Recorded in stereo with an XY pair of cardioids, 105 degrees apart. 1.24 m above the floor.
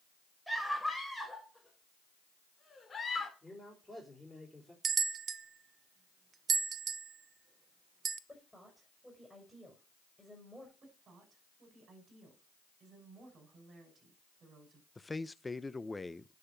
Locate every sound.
0.5 s a scream: straight ahead, 5.5 m; by 3.3 s 40° left, 4 m
3.4 s a man speaking: 10° left, 4.5 m
4.8 s a bell: 50° right, 0.7 m
8.3 s a woman speaking: 5° left, 5 m
10.8 s a woman speaking: 50° right, 6 m
14.9 s a man speaking: 15° left, 0.5 m